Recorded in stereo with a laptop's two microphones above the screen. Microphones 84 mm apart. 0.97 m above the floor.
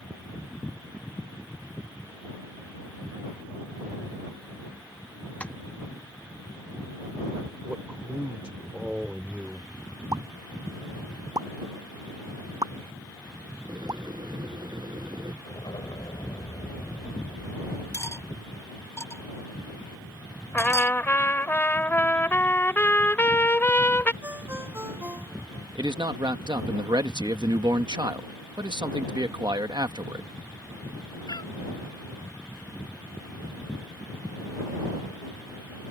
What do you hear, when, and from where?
5.4 s tapping: 20° left (ahead or behind)
7.7 s a man speaking: 15° right (ahead or behind)
10.1 s a pop: 55° right (ahead or behind)
13.7 s boiling: 65° right (ahead or behind)
15.4 s an explosion: 70° left (ahead or behind)
17.9 s cutlery clinking: 35° left (ahead or behind)
20.5 s a trumpet: 25° left (ahead or behind)
24.2 s a ringtone: 30° right (ahead or behind)
25.8 s a man speaking: 65° right (ahead or behind)
31.3 s a cat meowing: 65° left (ahead or behind)